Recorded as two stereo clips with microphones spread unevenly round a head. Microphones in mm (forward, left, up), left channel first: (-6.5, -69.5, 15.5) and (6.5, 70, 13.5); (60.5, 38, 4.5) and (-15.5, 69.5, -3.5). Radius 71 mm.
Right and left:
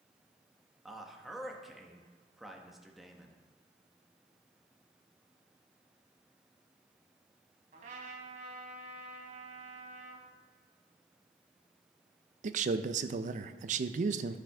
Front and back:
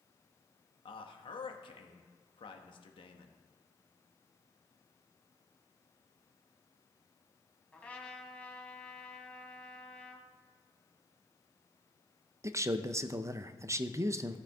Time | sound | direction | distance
0.8 | a man speaking | 5° right | 1.2 m
7.7 | a trumpet | 50° left | 1.6 m
12.4 | a man speaking | 110° left | 0.6 m